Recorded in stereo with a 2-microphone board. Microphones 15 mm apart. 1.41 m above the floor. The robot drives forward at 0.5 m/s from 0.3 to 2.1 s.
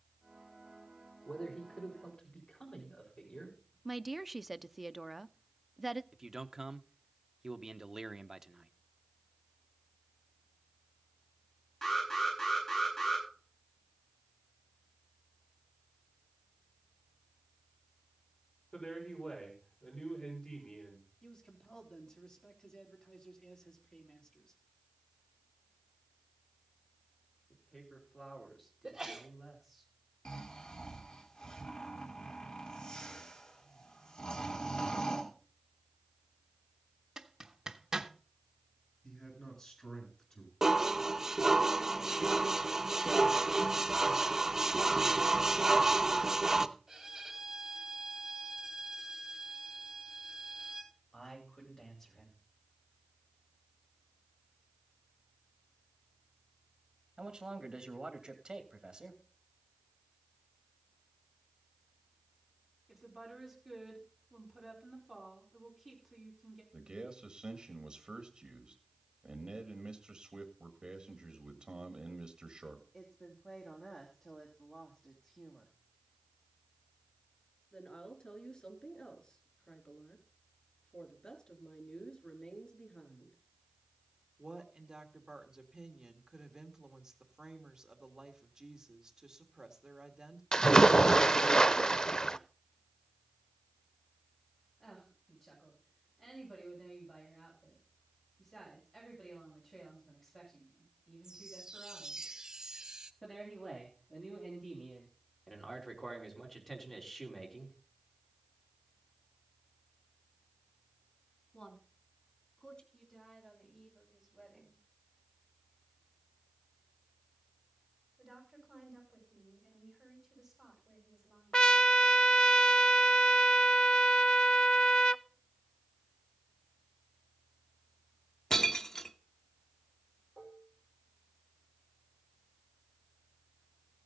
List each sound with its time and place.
1.2 s a man speaking: 90° left, 4.5 m; by 3.8 s 85° left, 4.5 m
3.9 s a woman speaking: 5° right (ahead or behind), 0.5 m
6.1 s a man speaking: 30° right (ahead or behind), 0.8 m
11.8 s an alarm: 30° left (ahead or behind), 9.5 m
18.7 s a man speaking: 60° left (ahead or behind), 6 m
21.2 s a man speaking: 55° left (ahead or behind), 3 m
27.5 s a woman speaking: 15° left (ahead or behind), 3 m
28.8 s a sneeze: 30° right (ahead or behind), 4.5 m
30.2 s snoring: 75° left (ahead or behind), 3 m
37.2 s a zipper: 40° right (ahead or behind), 1.0 m
39.0 s a man speaking: 55° left (ahead or behind), 8.5 m
40.6 s dishes clattering: 25° right (ahead or behind), 0.9 m
46.9 s a violin: 15° right (ahead or behind), 4.5 m
51.1 s a man speaking: 35° left (ahead or behind), 8.5 m
57.2 s a man speaking: 55° right (ahead or behind), 2.5 m
62.9 s a woman speaking: centre (ahead or behind), 4.5 m
66.7 s a man speaking: 60° right (ahead or behind), 1.9 m
72.9 s a woman speaking: 35° left (ahead or behind), 2.5 m
77.7 s a woman speaking: 70° left (ahead or behind), 3.5 m
84.4 s a woman speaking: 35° right (ahead or behind), 2 m
90.5 s a splash: 55° left (ahead or behind), 0.6 m
94.8 s a woman speaking: 20° left (ahead or behind), 6.5 m
101.2 s a chime: 45° right (ahead or behind), 0.7 m
103.2 s a man speaking: 15° left (ahead or behind), 3.5 m
105.5 s a man speaking: 15° left (ahead or behind), 3.5 m
111.5 s a woman speaking: 75° left (ahead or behind), 3.5 m
112.9 s a woman speaking: 10° left (ahead or behind), 9.5 m
118.2 s a woman speaking: 10° right (ahead or behind), 6.5 m
121.5 s a trumpet: 60° left (ahead or behind), 0.5 m
128.5 s breaking glass: 40° left (ahead or behind), 0.8 m
130.4 s dishes clattering: 10° left (ahead or behind), 3.5 m